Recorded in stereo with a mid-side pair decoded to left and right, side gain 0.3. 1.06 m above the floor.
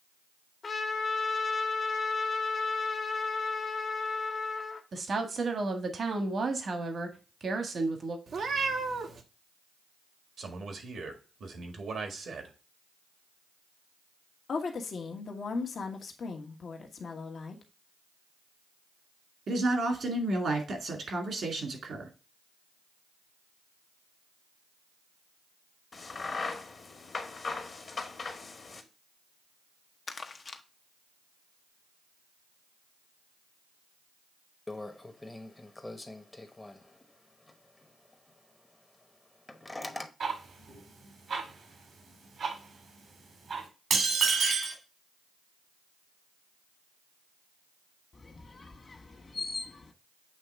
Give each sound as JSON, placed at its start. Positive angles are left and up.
{"t": 0.6, "sound": "a trumpet", "azimuth_deg": 60, "distance_m": 1.4}
{"t": 4.9, "sound": "a woman speaking", "azimuth_deg": -55, "distance_m": 1.5}
{"t": 8.3, "sound": "a cat meowing", "azimuth_deg": -70, "distance_m": 1.1}
{"t": 10.4, "sound": "a man speaking", "azimuth_deg": -70, "distance_m": 1.8}
{"t": 14.5, "sound": "a woman speaking", "azimuth_deg": 65, "distance_m": 1.2}
{"t": 19.5, "sound": "a woman speaking", "azimuth_deg": -70, "distance_m": 2.5}
{"t": 25.9, "sound": "a crack", "azimuth_deg": 55, "distance_m": 1.5}
{"t": 30.1, "sound": "crumpling", "azimuth_deg": 50, "distance_m": 0.8}
{"t": 34.7, "sound": "a microwave", "azimuth_deg": 20, "distance_m": 1.0}
{"t": 40.2, "sound": "ticking", "azimuth_deg": -65, "distance_m": 1.9}
{"t": 43.9, "sound": "dishes clattering", "azimuth_deg": -70, "distance_m": 2.5}
{"t": 48.1, "sound": "a squeak", "azimuth_deg": 45, "distance_m": 1.4}